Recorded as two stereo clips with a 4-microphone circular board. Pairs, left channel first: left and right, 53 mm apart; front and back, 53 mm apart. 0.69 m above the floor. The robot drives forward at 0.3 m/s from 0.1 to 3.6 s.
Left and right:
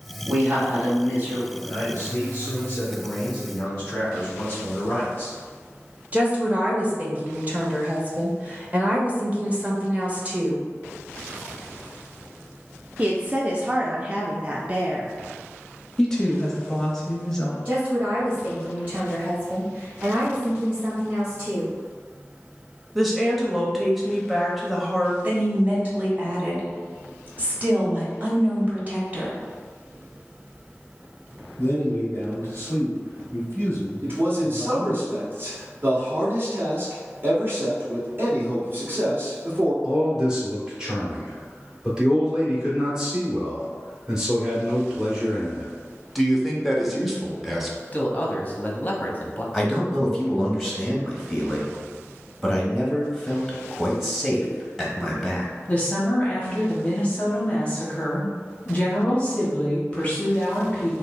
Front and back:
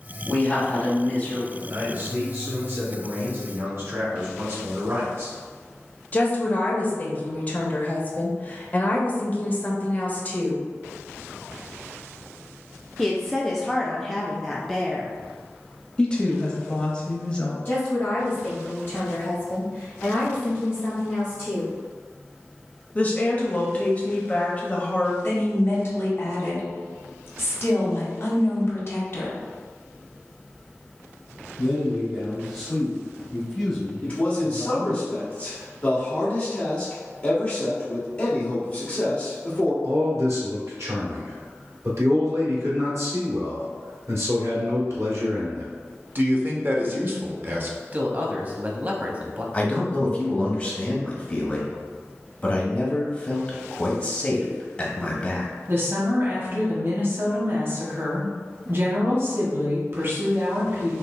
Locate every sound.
0.3 s a man speaking: 45° right, 1.6 m; by 1.5 s 60° right, 1.5 m
1.6 s a man speaking: 125° left, 1.0 m; by 5.4 s 145° left, 1.4 m
6.1 s a woman speaking: 45° right, 1.0 m
13.0 s a woman speaking: 80° right, 0.5 m
16.0 s a woman speaking: 30° left, 0.7 m
17.6 s a woman speaking: 40° right, 1.7 m
22.9 s a woman speaking: 5° right, 0.7 m
25.2 s a woman speaking: 35° right, 1.5 m
31.6 s a man speaking: 90° right, 1.5 m
34.0 s a man speaking: 60° right, 1.6 m
39.8 s a man speaking: 170° right, 1.8 m
46.1 s a man speaking: 175° right, 0.8 m
47.9 s a man speaking: 130° left, 0.8 m
49.5 s a man speaking: 5° right, 1.0 m
55.7 s a woman speaking: 150° left, 1.1 m